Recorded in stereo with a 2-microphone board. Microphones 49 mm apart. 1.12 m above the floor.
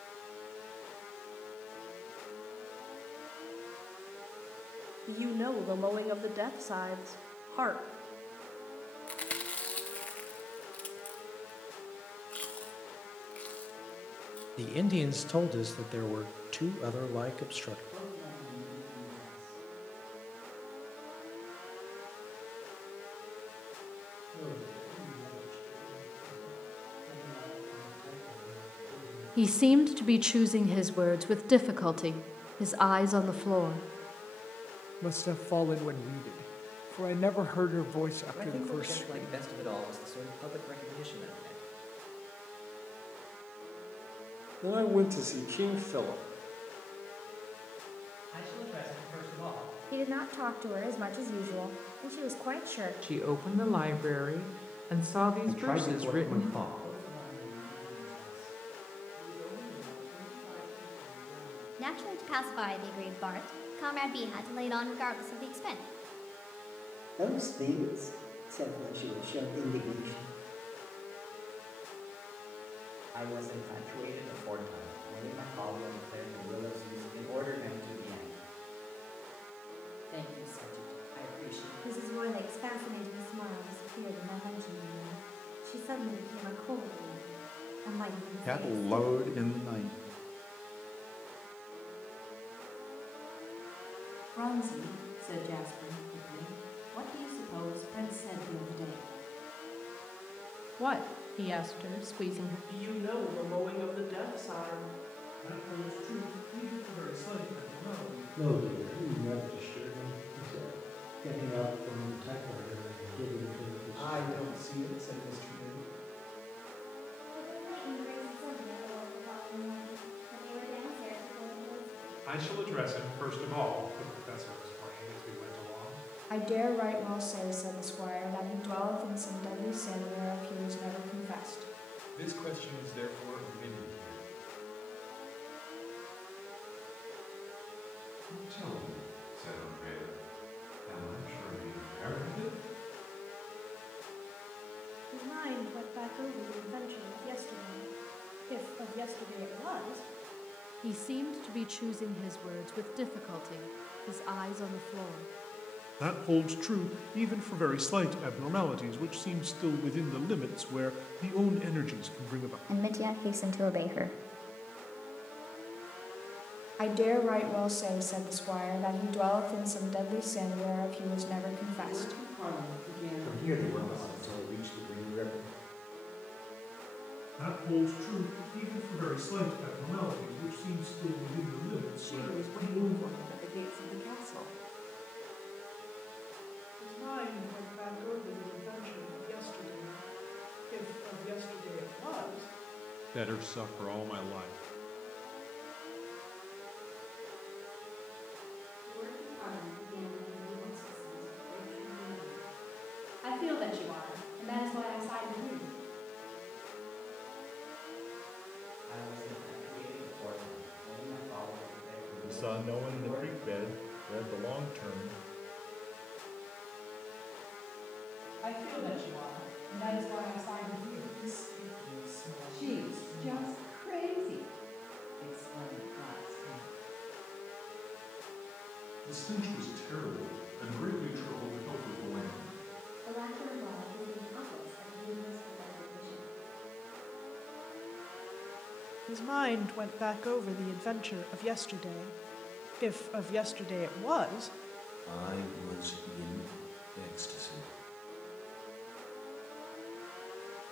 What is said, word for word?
You know the mowing of the death scythes. Hark! The Indians told us that there were two other like obstructions. He seemed to be choosing his words with difficulty, his eyes on the floor. Must have fallen when reading, for I never heard her voice after the first scream. I think what Jeff liked best of it all was the sort of public recognition of it. Then I went to see King Philip. I shall address him first of all. He did not talk to her as much as usual, and she was quite sure. She opened the library and saw these verses written. Naturally to pacify the aggrieved Bart, Comrade B had to lay it on regardless of the expense. Those things, said Felicia with show indignation. I was infatuated aforetime. Many Macaulay declared the Willow's use in order them to the end. Thank you, Sergeant. I appreciate it. Missus Roylake's fascinating smile disappeared in that mentioning room. She suddenly became a cold lady, unlikely to cattle lowed in the night. Phronsie, said Jasper quickly, what do you suppose Prince said the other day? What? He asked her, squeezing her. Do you know the mowing of the death scythe? That holds true, even for her excitement. No, dear, you registered him, he said, getting up from the typewriter and giving it to his. I don't see it, said Mister Daly. I shall address him first of all, the professor explained as we went along. I dare right well say, said the squire, that he dwelleth in some deadly sin whereof he was never confessed. This question is therefore omitted here. Tell me, said Andrea, am I sure he inherited? His mind went back over the adventure of yesterday, if of yesterday it was. He seemed to be choosing his words with difficulty, his eyes on the floor. That holds true even for very slight abnormalities, which seem still within the limits where the own energies can bring about. And Mitya hastened to obey her. I dare right well say, said the squire, that he dwelleth in some deadly sin whereof he was never confessed. From here they went on until they reached the Green River. That holds true even for very slight abnormalities, which seem still within the limits where the own at the gates of the castle. His mind went back over the adventure of yesterday, if of yesterday it was. Better suffer all my life. I feel that you are, and that is why I side with you. I was infatuated beforehand, only my father was there. We saw no one in the creek bed, read the long term. I feel that you are, and that is why I side with you. She's just crazy, exclaimed Glass. The stench was terrible, and greatly troubled the health of the land. The laughter of love was in office and numerous provided vision. His mind went back over the adventure of yesterday, if of yesterday it was. I was in ecstasy.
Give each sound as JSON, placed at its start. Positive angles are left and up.
{"t": 5.1, "sound": "a woman speaking", "side_deg": -80, "distance_m": 0.8}
{"t": 9.1, "sound": "chewing", "side_deg": 30, "distance_m": 0.8}
{"t": 14.6, "sound": "a man speaking", "side_deg": 0, "distance_m": 0.6}
{"t": 17.9, "sound": "a man speaking", "side_deg": 10, "distance_m": 3.0}
{"t": 24.3, "sound": "a man speaking", "side_deg": 70, "distance_m": 3.5}
{"t": 29.4, "sound": "a woman speaking", "side_deg": -15, "distance_m": 0.6}
{"t": 35.0, "sound": "a man speaking", "side_deg": 55, "distance_m": 0.5}
{"t": 38.3, "sound": "a man speaking", "side_deg": -5, "distance_m": 1.6}
{"t": 44.6, "sound": "a man speaking", "side_deg": -70, "distance_m": 1.1}
{"t": 48.3, "sound": "a man speaking", "side_deg": 20, "distance_m": 7.0}
{"t": 49.9, "sound": "a woman speaking", "side_deg": -55, "distance_m": 1.0}
{"t": 53.0, "sound": "a woman speaking", "side_deg": -25, "distance_m": 0.8}
{"t": 55.5, "sound": "a man speaking", "side_deg": -10, "distance_m": 1.2}
{"t": 56.8, "sound": "a man speaking", "side_deg": 50, "distance_m": 6.0}
{"t": 59.2, "sound": "a woman speaking", "side_deg": 10, "distance_m": 3.5}
{"t": 61.8, "sound": "a woman speaking", "side_deg": -5, "distance_m": 1.0}
{"t": 67.2, "sound": "a man speaking", "side_deg": -65, "distance_m": 2.5}
{"t": 73.1, "sound": "a man speaking", "side_deg": -65, "distance_m": 2.5}
{"t": 80.1, "sound": "a woman speaking", "side_deg": 50, "distance_m": 3.0}
{"t": 81.8, "sound": "a woman speaking", "side_deg": -60, "distance_m": 1.8}
{"t": 88.5, "sound": "a man speaking", "side_deg": 15, "distance_m": 0.8}
{"t": 94.4, "sound": "a woman speaking", "side_deg": 50, "distance_m": 2.5}
{"t": 100.8, "sound": "a woman speaking", "side_deg": -5, "distance_m": 1.0}
{"t": 102.7, "sound": "a woman speaking", "side_deg": 5, "distance_m": 3.5}
{"t": 105.4, "sound": "a man speaking", "side_deg": 65, "distance_m": 2.5}
{"t": 108.4, "sound": "a man speaking", "side_deg": -5, "distance_m": 2.5}
{"t": 114.0, "sound": "a woman speaking", "side_deg": 85, "distance_m": 4.0}
{"t": 117.3, "sound": "a woman speaking", "side_deg": -35, "distance_m": 3.0}
{"t": 122.2, "sound": "a man speaking", "side_deg": -10, "distance_m": 3.0}
{"t": 126.3, "sound": "a woman speaking", "side_deg": -10, "distance_m": 1.9}
{"t": 132.2, "sound": "a man speaking", "side_deg": 50, "distance_m": 2.0}
{"t": 138.3, "sound": "a man speaking", "side_deg": -5, "distance_m": 6.0}
{"t": 145.1, "sound": "a woman speaking", "side_deg": -50, "distance_m": 1.9}
{"t": 150.8, "sound": "a woman speaking", "side_deg": -10, "distance_m": 0.5}
{"t": 156.0, "sound": "a man speaking", "side_deg": -10, "distance_m": 0.7}
{"t": 162.7, "sound": "a woman speaking", "side_deg": -80, "distance_m": 0.7}
{"t": 166.8, "sound": "a woman speaking", "side_deg": 0, "distance_m": 1.5}
{"t": 171.8, "sound": "a woman speaking", "side_deg": -5, "distance_m": 2.5}
{"t": 173.2, "sound": "a man speaking", "side_deg": 70, "distance_m": 3.5}
{"t": 177.4, "sound": "a man speaking", "side_deg": 55, "distance_m": 7.0}
{"t": 182.0, "sound": "a woman speaking", "side_deg": 75, "distance_m": 1.3}
{"t": 186.8, "sound": "a woman speaking", "side_deg": 30, "distance_m": 2.5}
{"t": 193.1, "sound": "a man speaking", "side_deg": -20, "distance_m": 0.6}
{"t": 198.8, "sound": "a woman speaking", "side_deg": -25, "distance_m": 3.5}
{"t": 203.2, "sound": "a woman speaking", "side_deg": -10, "distance_m": 2.5}
{"t": 208.9, "sound": "a man speaking", "side_deg": -25, "distance_m": 6.5}
{"t": 212.2, "sound": "a man speaking", "side_deg": -20, "distance_m": 1.0}
{"t": 218.4, "sound": "a woman speaking", "side_deg": 55, "distance_m": 8.0}
{"t": 221.2, "sound": "a woman speaking", "side_deg": -55, "distance_m": 5.5}
{"t": 222.5, "sound": "a woman speaking", "side_deg": -10, "distance_m": 1.3}
{"t": 229.1, "sound": "a man speaking", "side_deg": 55, "distance_m": 5.5}
{"t": 233.1, "sound": "a woman speaking", "side_deg": -40, "distance_m": 3.0}
{"t": 239.1, "sound": "a woman speaking", "side_deg": 0, "distance_m": 0.5}
{"t": 245.1, "sound": "a man speaking", "side_deg": 60, "distance_m": 1.5}